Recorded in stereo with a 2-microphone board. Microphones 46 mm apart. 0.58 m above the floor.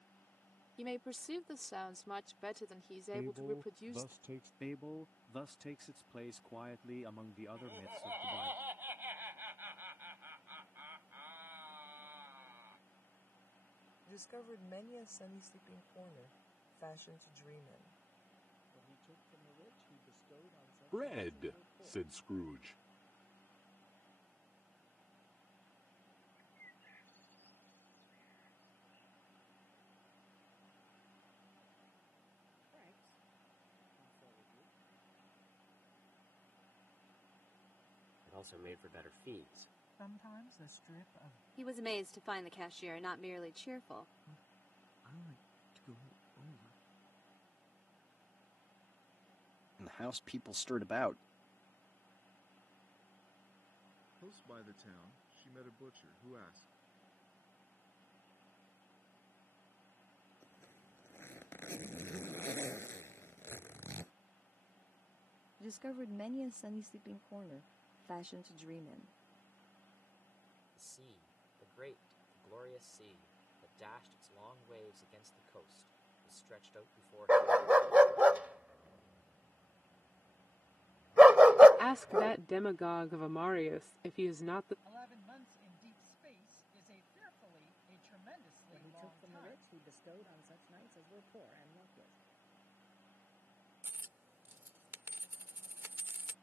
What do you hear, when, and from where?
0.8 s a woman speaking: 5° left (ahead or behind)
3.1 s a man speaking: 50° right (ahead or behind)
4.6 s a man speaking: 5° left (ahead or behind)
7.6 s laughter: 50° right (ahead or behind)
14.1 s a woman speaking: 65° left (ahead or behind)
18.7 s a man speaking: 10° left (ahead or behind)
20.9 s a man speaking: 10° right (ahead or behind)
26.4 s a bird: 45° left (ahead or behind)
32.7 s a man speaking: 45° right (ahead or behind)
38.3 s a man speaking: 50° right (ahead or behind)
40.0 s a woman speaking: 75° left (ahead or behind)
41.6 s a woman speaking: 5° left (ahead or behind)
44.3 s a man speaking: 15° right (ahead or behind)
49.8 s a man speaking: 10° right (ahead or behind)
54.2 s a man speaking: 30° right (ahead or behind)
60.4 s a zipper: 55° left (ahead or behind)
65.6 s a woman speaking: 25° right (ahead or behind)
70.8 s a man speaking: centre (ahead or behind)
77.3 s a dog barking: 30° right (ahead or behind)
81.8 s a woman speaking: centre (ahead or behind)
84.8 s a woman speaking: 25° right (ahead or behind)
88.7 s a man speaking: 65° right (ahead or behind)
93.8 s a dropped coin: 50° right (ahead or behind)